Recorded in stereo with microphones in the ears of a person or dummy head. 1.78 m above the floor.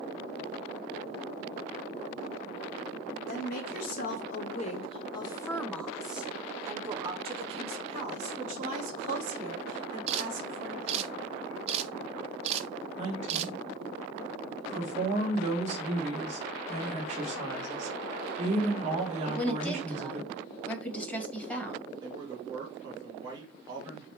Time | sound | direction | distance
3.3 | a woman speaking | 65° left (ahead or behind) | 1.7 m
10.1 | a camera shutter | 40° right (ahead or behind) | 1.0 m
13.0 | a woman speaking | 40° right (ahead or behind) | 3 m
19.3 | a woman speaking | 10° left (ahead or behind) | 2 m
22.0 | a man speaking | 25° right (ahead or behind) | 3 m